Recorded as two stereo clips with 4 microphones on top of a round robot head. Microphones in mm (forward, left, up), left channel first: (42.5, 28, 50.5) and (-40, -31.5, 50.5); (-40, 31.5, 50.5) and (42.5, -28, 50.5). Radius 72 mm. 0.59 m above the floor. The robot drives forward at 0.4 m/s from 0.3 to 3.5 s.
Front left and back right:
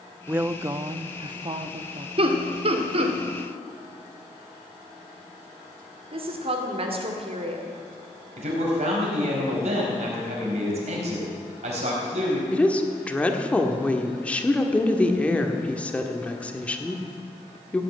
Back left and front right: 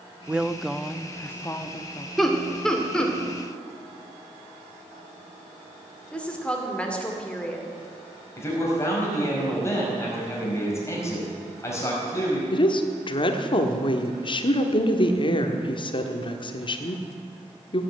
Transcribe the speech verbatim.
Will gone, her father. This is called the menstrual period. If it were found in the animal then, after having made its exit, I saw clearly... It is dreadful when you shoot up into the air, he said in vexation.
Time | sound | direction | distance
0.3 | a woman speaking | 100° right | 0.6 m
2.2 | laughter | 130° right | 2 m
6.1 | a woman speaking | 140° right | 2.5 m
8.4 | a man speaking | 155° right | 4.5 m
12.5 | a woman speaking | 115° left | 1.3 m